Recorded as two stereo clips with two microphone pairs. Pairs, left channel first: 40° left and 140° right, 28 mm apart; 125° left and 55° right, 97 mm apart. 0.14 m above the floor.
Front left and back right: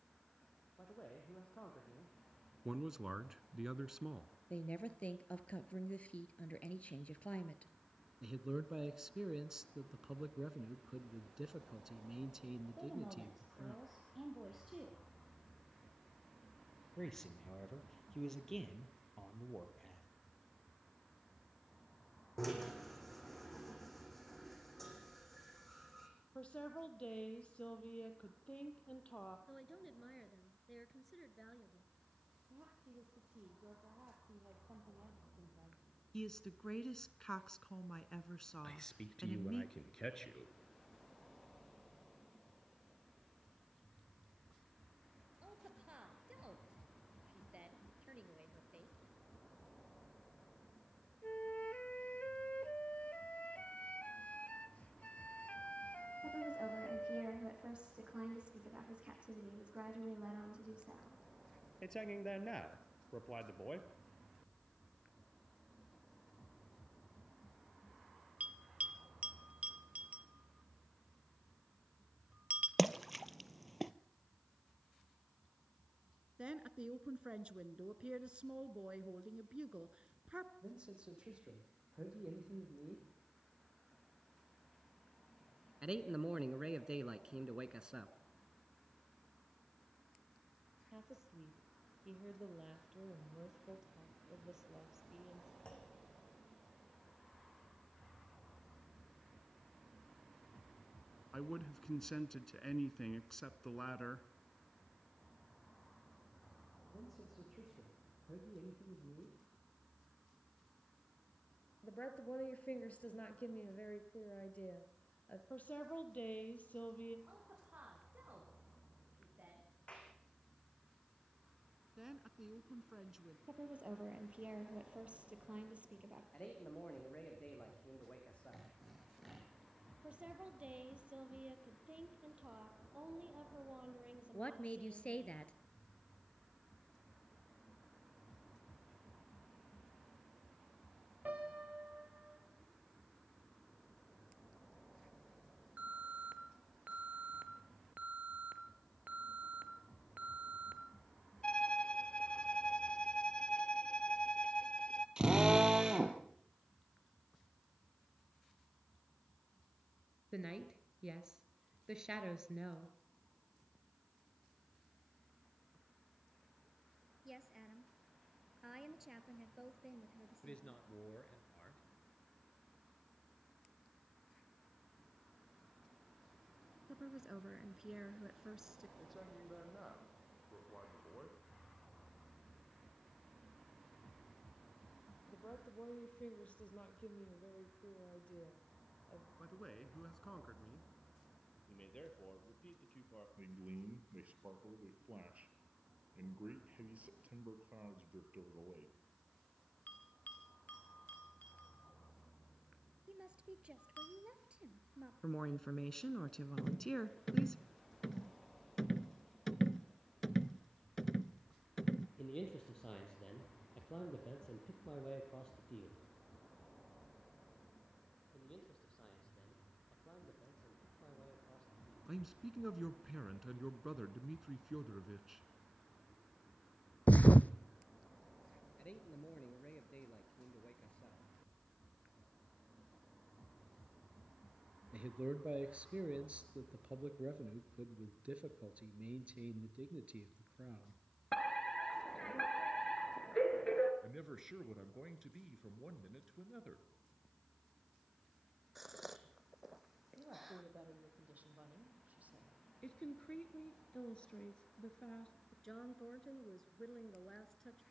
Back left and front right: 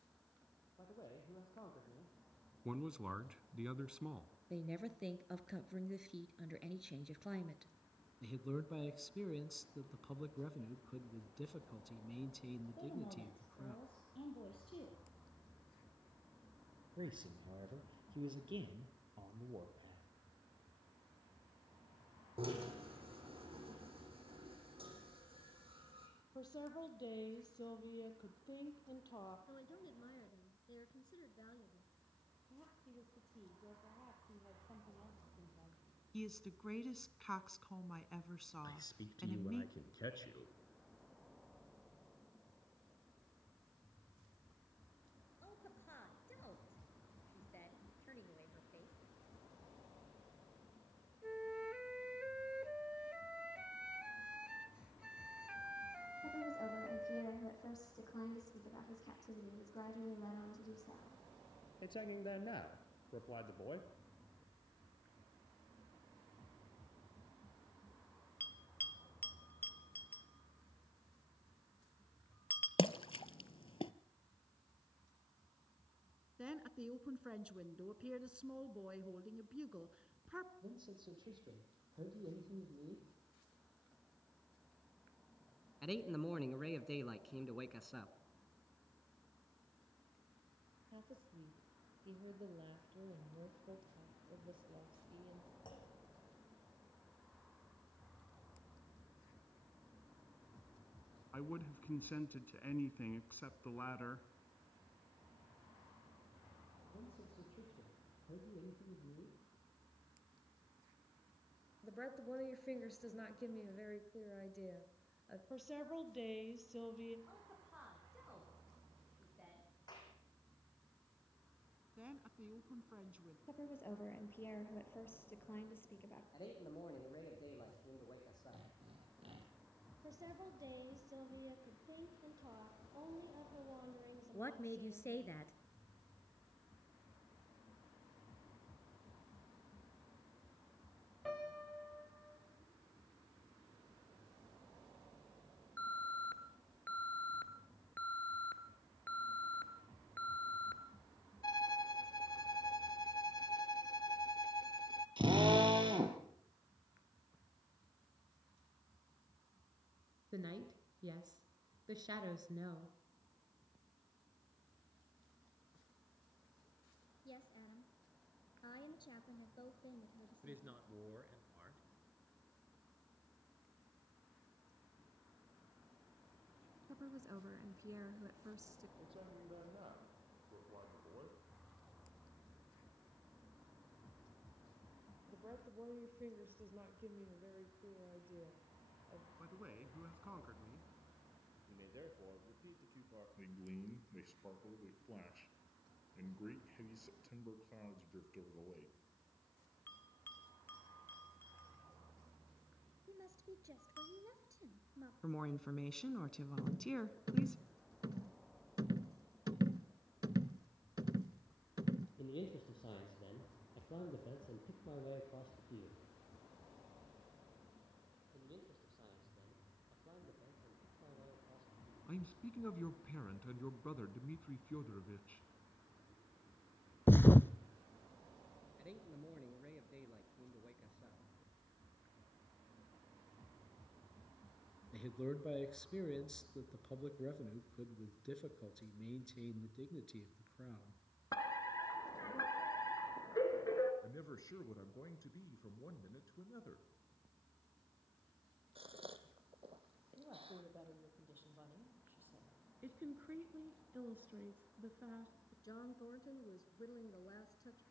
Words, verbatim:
By the way, who has tongues of you? One was large, the other small. They never think of covering the feet under any change of climate. They had learned by experience that the public revenue could with difficulty maintain the dignity of the crown. And boys too. Very soon, however, he was again on the warpath. For several days, Sylvia could think and talk. Oh, I don't admire them. They are considered valuable. Perhaps he was fatigued, or perhaps he had something else to think of. He is the greatest coxcomb I ever saw. I speak to and you when me- I can catch you. Oh, Papa, don't, she said, turning away her face. Supper was over, and Pierre, who at first declined to speak about his captivity, was gradually led on to do so. It's hanging there now, replied the boy. Then at the open French window appeared a small boy holding a bugle. Purp- then said Sir Tristram, heard ye anything of me? At eight in the morning, a ray of daylight came to wake us up. Half asleep, he heard the laughter and mirthful talk of the Slovskians. I would have consented to anything except the latter. Then said Sir Tristram, heard ye anything of me? The breadth of one of your fingers does not give me a very clear idea. Uh, For several days, Sylvia... Oh, Papa, don't, she said. Then at the open French window... Supper was over, and Pierre, who at first declined to speak about... At eight in the morning, a ray of daylight came to wake us up. For several days, Sylvia could think and talk only of her wanderings... What made you say that? The night, yes. The shadows, no. Yes, Adam. I and the chaplain have both been with her this evening. But is not war an art? Supper was over, and Pierre, who at first... It's hanging there now, replied the boy. The breadth of one of your fingers does not give me a very clear idea. Of... By the way, who has conquered me? You may therefore repeat the two parts. They gleam, they sparkle, they flash, and great heavy September clouds drift over the lake. He must be just where you left him, Mom. For more information or to volunteer, please. In the interest of science, then, I climbed the fence and picked my way across the field. In the interest of science, then, I climbed the fence and picked my way across the field. I am speaking of your parent and your brother, Dmitri Fyodorovich. At eight in the morning, a ray of daylight came to wake us up. They had learned by experience that the public revenue could with difficulty maintain the dignity of the crown. I'm never sure what I'm going to be from one minute to another. You are for the better your condition, Bunny, she said. It concretely illustrates the fact that John Thornton was whittling the last touch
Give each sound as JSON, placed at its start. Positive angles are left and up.
{"t": 0.8, "sound": "a man speaking", "azimuth_deg": 75, "distance_m": 3.5}
{"t": 2.6, "sound": "a man speaking", "azimuth_deg": -120, "distance_m": 1.0}
{"t": 4.5, "sound": "a woman speaking", "azimuth_deg": 30, "distance_m": 1.9}
{"t": 8.2, "sound": "a man speaking", "azimuth_deg": -145, "distance_m": 1.2}
{"t": 12.8, "sound": "a woman speaking", "azimuth_deg": 140, "distance_m": 4.0}
{"t": 17.0, "sound": "a man speaking", "azimuth_deg": -30, "distance_m": 3.0}
{"t": 22.4, "sound": "a drill", "azimuth_deg": -40, "distance_m": 7.5}
{"t": 26.4, "sound": "a woman speaking", "azimuth_deg": 85, "distance_m": 3.5}
{"t": 29.5, "sound": "a woman speaking", "azimuth_deg": 125, "distance_m": 2.5}
{"t": 32.5, "sound": "a woman speaking", "azimuth_deg": -145, "distance_m": 3.5}
{"t": 36.1, "sound": "a woman speaking", "azimuth_deg": 45, "distance_m": 1.2}
{"t": 38.6, "sound": "a man speaking", "azimuth_deg": 105, "distance_m": 2.0}
{"t": 45.4, "sound": "a woman speaking", "azimuth_deg": -170, "distance_m": 3.0}
{"t": 51.2, "sound": "a flute", "azimuth_deg": 25, "distance_m": 0.8}
{"t": 56.2, "sound": "a woman speaking", "azimuth_deg": 175, "distance_m": 8.0}
{"t": 61.8, "sound": "a man speaking", "azimuth_deg": 110, "distance_m": 2.5}
{"t": 68.4, "sound": "a bell", "azimuth_deg": -165, "distance_m": 1.2}
{"t": 72.8, "sound": "a splash", "azimuth_deg": 130, "distance_m": 0.7}
{"t": 76.4, "sound": "a woman speaking", "azimuth_deg": -125, "distance_m": 1.6}
{"t": 80.6, "sound": "a man speaking", "azimuth_deg": -90, "distance_m": 7.5}
{"t": 85.8, "sound": "a man speaking", "azimuth_deg": -145, "distance_m": 1.4}
{"t": 90.9, "sound": "a woman speaking", "azimuth_deg": -70, "distance_m": 2.5}
{"t": 95.7, "sound": "a clunk", "azimuth_deg": 90, "distance_m": 4.0}
{"t": 101.3, "sound": "a man speaking", "azimuth_deg": 90, "distance_m": 1.1}
{"t": 106.9, "sound": "a man speaking", "azimuth_deg": 125, "distance_m": 7.0}
{"t": 111.8, "sound": "a woman speaking", "azimuth_deg": 35, "distance_m": 3.0}
{"t": 115.5, "sound": "a woman speaking", "azimuth_deg": 35, "distance_m": 3.0}
{"t": 117.3, "sound": "a woman speaking", "azimuth_deg": -140, "distance_m": 7.5}
{"t": 119.9, "sound": "a clap", "azimuth_deg": 85, "distance_m": 6.5}
{"t": 122.0, "sound": "a woman speaking", "azimuth_deg": -100, "distance_m": 1.0}
{"t": 123.5, "sound": "a woman speaking", "azimuth_deg": -170, "distance_m": 4.0}
{"t": 126.3, "sound": "a man speaking", "azimuth_deg": 85, "distance_m": 8.0}
{"t": 128.5, "sound": "sawing", "azimuth_deg": -45, "distance_m": 3.5}
{"t": 130.0, "sound": "a woman speaking", "azimuth_deg": -100, "distance_m": 4.0}
{"t": 134.3, "sound": "a woman speaking", "azimuth_deg": 70, "distance_m": 1.8}
{"t": 141.2, "sound": "a piano", "azimuth_deg": -145, "distance_m": 7.0}
{"t": 145.8, "sound": "an alarm", "azimuth_deg": -165, "distance_m": 1.9}
{"t": 151.4, "sound": "a violin", "azimuth_deg": 85, "distance_m": 1.0}
{"t": 155.2, "sound": "a drill", "azimuth_deg": -80, "distance_m": 3.0}
{"t": 160.3, "sound": "a woman speaking", "azimuth_deg": -80, "distance_m": 2.5}
{"t": 167.2, "sound": "a woman speaking", "azimuth_deg": 150, "distance_m": 2.0}
{"t": 170.4, "sound": "a man speaking", "azimuth_deg": 10, "distance_m": 2.0}
{"t": 176.9, "sound": "a woman speaking", "azimuth_deg": -80, "distance_m": 1.4}
{"t": 179.0, "sound": "a man speaking", "azimuth_deg": -50, "distance_m": 5.5}
{"t": 185.3, "sound": "a woman speaking", "azimuth_deg": 10, "distance_m": 3.0}
{"t": 189.4, "sound": "a man speaking", "azimuth_deg": -10, "distance_m": 1.7}
{"t": 191.7, "sound": "a man speaking", "azimuth_deg": -5, "distance_m": 4.0}
{"t": 193.4, "sound": "a man speaking", "azimuth_deg": -145, "distance_m": 3.5}
{"t": 199.9, "sound": "a bell", "azimuth_deg": 60, "distance_m": 2.5}
{"t": 203.1, "sound": "a woman speaking", "azimuth_deg": -100, "distance_m": 2.5}
{"t": 205.2, "sound": "a woman speaking", "azimuth_deg": 50, "distance_m": 1.0}
{"t": 206.6, "sound": "a rattle", "azimuth_deg": -30, "distance_m": 0.7}
{"t": 212.2, "sound": "a man speaking", "azimuth_deg": 100, "distance_m": 3.5}
{"t": 218.3, "sound": "a man speaking", "azimuth_deg": -15, "distance_m": 5.0}
{"t": 222.1, "sound": "a man speaking", "azimuth_deg": 170, "distance_m": 1.1}
{"t": 227.1, "sound": "a thud", "azimuth_deg": 55, "distance_m": 0.6}
{"t": 228.8, "sound": "a man speaking", "azimuth_deg": 20, "distance_m": 1.9}
{"t": 234.9, "sound": "a man speaking", "azimuth_deg": -150, "distance_m": 2.5}
{"t": 241.3, "sound": "a fire alarm", "azimuth_deg": 95, "distance_m": 3.0}
{"t": 244.0, "sound": "a man speaking", "azimuth_deg": 155, "distance_m": 2.5}
{"t": 248.8, "sound": "a gasp", "azimuth_deg": -55, "distance_m": 1.8}
{"t": 250.2, "sound": "a woman speaking", "azimuth_deg": -120, "distance_m": 4.5}
{"t": 252.8, "sound": "a woman speaking", "azimuth_deg": 10, "distance_m": 2.0}
{"t": 255.6, "sound": "a woman speaking", "azimuth_deg": 110, "distance_m": 1.9}